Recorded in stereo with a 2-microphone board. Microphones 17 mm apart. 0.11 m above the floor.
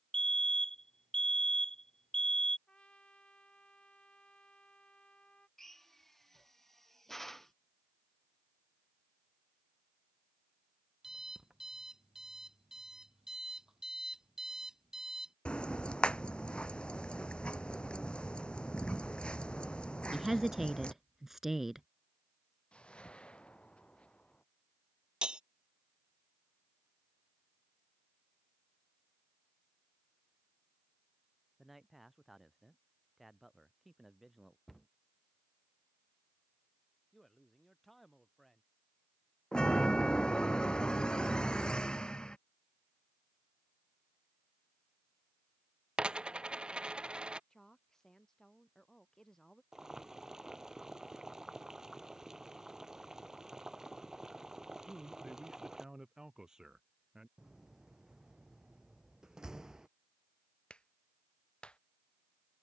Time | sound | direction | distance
0.1 | a fire alarm | 45° left (ahead or behind) | ?
2.7 | a trumpet | 75° left (ahead or behind) | ?
5.6 | a drill | 15° left (ahead or behind) | ?
11.0 | an alarm clock | 25° right (ahead or behind) | ?
15.4 | ticking | 75° left (ahead or behind) | ?
20.1 | a woman speaking | 20° right (ahead or behind) | ?
22.7 | a whoosh | 80° left | ?
25.2 | breaking glass | 60° right (ahead or behind) | ?
31.6 | a man speaking | 10° right (ahead or behind) | ?
34.7 | a cupboard door | 5° left (ahead or behind) | ?
37.1 | a man speaking | 5° left (ahead or behind) | ?
39.5 | a chime | 55° left (ahead or behind) | ?
46.0 | a dropped coin | 65° right (ahead or behind) | ?
47.5 | a woman speaking | 30° left (ahead or behind) | ?
49.7 | boiling | 30° right (ahead or behind) | ?
54.9 | a man speaking | 40° right (ahead or behind) | ?
57.4 | a door slam | 35° right (ahead or behind) | ?
60.7 | a clap | 70° left (ahead or behind) | ?